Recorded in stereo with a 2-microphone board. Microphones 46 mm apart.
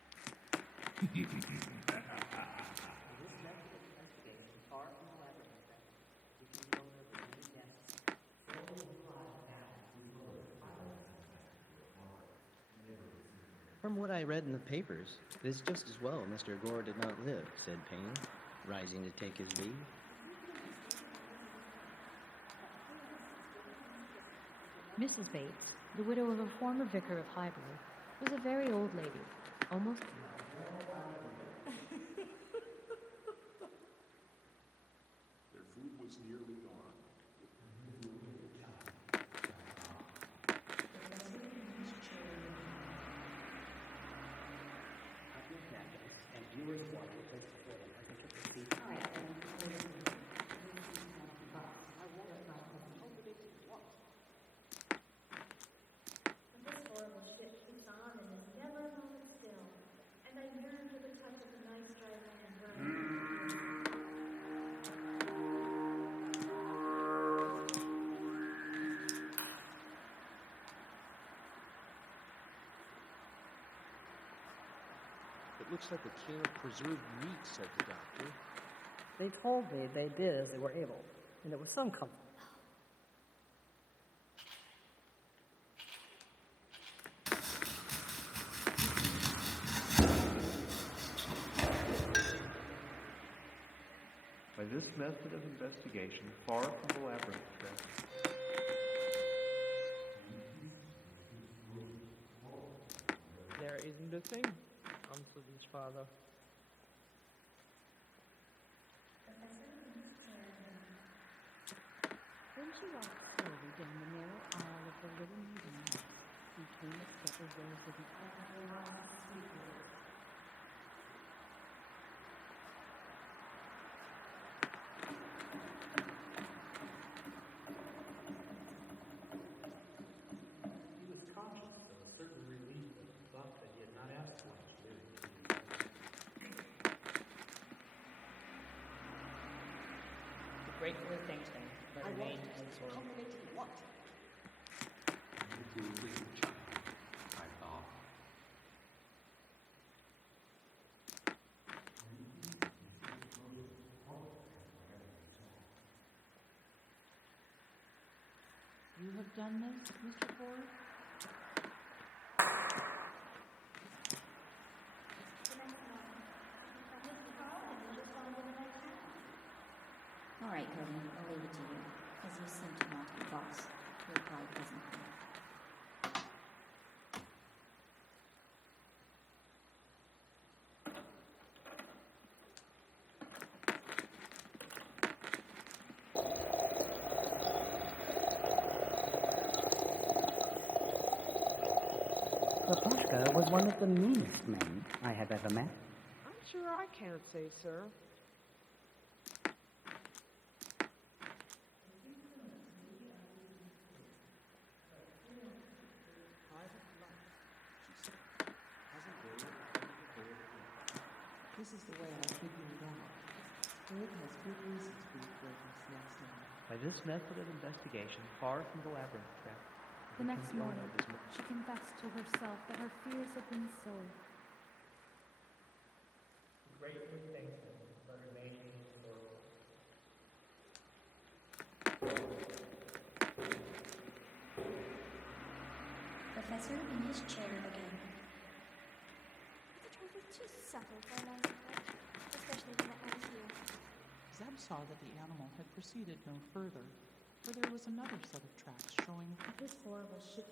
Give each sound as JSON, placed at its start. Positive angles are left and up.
{"t": 1.0, "sound": "laughter", "side_deg": 5, "distance_m": 0.8}
{"t": 3.1, "sound": "a man speaking", "side_deg": 80, "distance_m": 3.5}
{"t": 8.4, "sound": "a man speaking", "side_deg": -60, "distance_m": 5.5}
{"t": 9.9, "sound": "a man speaking", "side_deg": -50, "distance_m": 9.0}
{"t": 13.8, "sound": "a man speaking", "side_deg": 30, "distance_m": 0.5}
{"t": 20.1, "sound": "a woman speaking", "side_deg": 75, "distance_m": 3.5}
{"t": 25.0, "sound": "a woman speaking", "side_deg": 30, "distance_m": 0.6}
{"t": 30.1, "sound": "a man speaking", "side_deg": -25, "distance_m": 5.5}
{"t": 31.6, "sound": "a giggle", "side_deg": 55, "distance_m": 1.4}
{"t": 35.5, "sound": "a man speaking", "side_deg": 5, "distance_m": 2.5}
{"t": 37.6, "sound": "a man speaking", "side_deg": -65, "distance_m": 6.0}
{"t": 40.8, "sound": "a woman speaking", "side_deg": -10, "distance_m": 5.5}
{"t": 45.3, "sound": "a man speaking", "side_deg": 35, "distance_m": 2.5}
{"t": 48.8, "sound": "a woman speaking", "side_deg": 40, "distance_m": 4.0}
{"t": 52.0, "sound": "a man speaking", "side_deg": -25, "distance_m": 2.5}
{"t": 56.5, "sound": "a woman speaking", "side_deg": -35, "distance_m": 4.0}
{"t": 62.7, "sound": "singing", "side_deg": -50, "distance_m": 3.0}
{"t": 69.4, "sound": "a clap", "side_deg": 45, "distance_m": 3.0}
{"t": 75.6, "sound": "a man speaking", "side_deg": 20, "distance_m": 0.5}
{"t": 79.2, "sound": "a man speaking", "side_deg": 50, "distance_m": 0.7}
{"t": 82.4, "sound": "whispering", "side_deg": 10, "distance_m": 1.8}
{"t": 84.4, "sound": "a camera shutter", "side_deg": -20, "distance_m": 5.5}
{"t": 87.3, "sound": "chopping", "side_deg": 0, "distance_m": 4.0}
{"t": 92.1, "sound": "a clink", "side_deg": 20, "distance_m": 1.2}
{"t": 94.6, "sound": "a man speaking", "side_deg": 35, "distance_m": 1.1}
{"t": 98.1, "sound": "a violin", "side_deg": -20, "distance_m": 9.5}
{"t": 100.1, "sound": "a man speaking", "side_deg": -65, "distance_m": 7.0}
{"t": 103.6, "sound": "a woman speaking", "side_deg": 35, "distance_m": 0.5}
{"t": 109.2, "sound": "a woman speaking", "side_deg": -60, "distance_m": 6.0}
{"t": 112.6, "sound": "a woman speaking", "side_deg": -30, "distance_m": 0.9}
{"t": 118.1, "sound": "a woman speaking", "side_deg": -45, "distance_m": 9.5}
{"t": 125.1, "sound": "keys jangling", "side_deg": 35, "distance_m": 3.5}
{"t": 131.0, "sound": "a man speaking", "side_deg": -40, "distance_m": 4.0}
{"t": 136.4, "sound": "hammering", "side_deg": -45, "distance_m": 8.0}
{"t": 140.7, "sound": "a man speaking", "side_deg": 0, "distance_m": 1.6}
{"t": 142.0, "sound": "a man speaking", "side_deg": -15, "distance_m": 2.5}
{"t": 145.4, "sound": "a man speaking", "side_deg": 25, "distance_m": 2.5}
{"t": 152.0, "sound": "a man speaking", "side_deg": -50, "distance_m": 8.5}
{"t": 159.0, "sound": "a woman speaking", "side_deg": -25, "distance_m": 1.1}
{"t": 162.4, "sound": "a clap", "side_deg": -60, "distance_m": 0.9}
{"t": 165.5, "sound": "a woman speaking", "side_deg": -50, "distance_m": 3.5}
{"t": 167.0, "sound": "a woman speaking", "side_deg": 25, "distance_m": 4.5}
{"t": 170.4, "sound": "a woman speaking", "side_deg": -10, "distance_m": 1.8}
{"t": 176.0, "sound": "a cupboard door", "side_deg": 20, "distance_m": 0.6}
{"t": 180.8, "sound": "a clunk", "side_deg": 35, "distance_m": 1.3}
{"t": 186.2, "sound": "boiling", "side_deg": 30, "distance_m": 0.9}
{"t": 192.7, "sound": "a man speaking", "side_deg": -40, "distance_m": 0.6}
{"t": 196.2, "sound": "a woman speaking", "side_deg": 25, "distance_m": 0.6}
{"t": 201.8, "sound": "a woman speaking", "side_deg": -80, "distance_m": 6.5}
{"t": 206.3, "sound": "a man speaking", "side_deg": 5, "distance_m": 1.7}
{"t": 211.6, "sound": "a woman speaking", "side_deg": 0, "distance_m": 1.2}
{"t": 216.7, "sound": "a man speaking", "side_deg": 30, "distance_m": 0.8}
{"t": 220.2, "sound": "a woman speaking", "side_deg": 0, "distance_m": 0.7}
{"t": 226.7, "sound": "a man speaking", "side_deg": -80, "distance_m": 5.0}
{"t": 232.0, "sound": "tapping", "side_deg": -45, "distance_m": 3.0}
{"t": 236.3, "sound": "a woman speaking", "side_deg": 0, "distance_m": 3.0}
{"t": 239.8, "sound": "a woman speaking", "side_deg": -5, "distance_m": 1.2}
{"t": 244.3, "sound": "a woman speaking", "side_deg": 15, "distance_m": 0.8}
{"t": 249.5, "sound": "a woman speaking", "side_deg": -10, "distance_m": 1.3}